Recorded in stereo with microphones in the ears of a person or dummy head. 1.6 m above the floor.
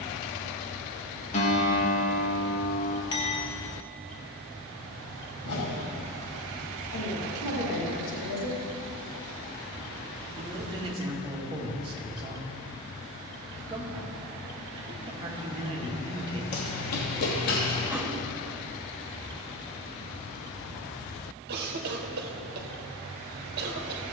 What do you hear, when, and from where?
1.3 s a guitar: 35° left (ahead or behind), 3 m
3.1 s a clink: 30° left (ahead or behind), 1.3 m
5.4 s a whoosh: 70° left (ahead or behind), 3.5 m
6.9 s a woman speaking: 85° left, 4 m
10.4 s a man speaking: 35° right (ahead or behind), 2.5 m
16.5 s running footsteps: 45° left (ahead or behind), 2 m; by 17.8 s 50° left (ahead or behind), 3 m
17.9 s a thud: 15° right (ahead or behind), 1.1 m
21.5 s a cough: 60° right (ahead or behind), 1.6 m